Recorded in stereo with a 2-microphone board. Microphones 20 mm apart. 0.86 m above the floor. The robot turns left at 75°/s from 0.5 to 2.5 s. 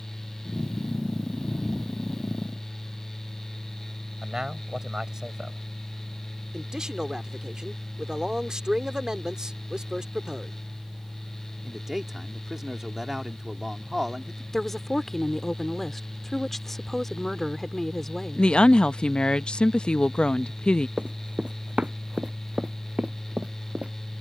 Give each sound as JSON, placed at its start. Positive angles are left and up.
{"t": 4.2, "sound": "a man speaking", "side_deg": -30}
{"t": 6.5, "sound": "a man speaking", "side_deg": -40}
{"t": 11.6, "sound": "a man speaking", "side_deg": -20}
{"t": 14.5, "sound": "a woman speaking", "side_deg": 10}
{"t": 18.4, "sound": "a woman speaking", "side_deg": 60}
{"t": 21.0, "sound": "running footsteps", "side_deg": -70}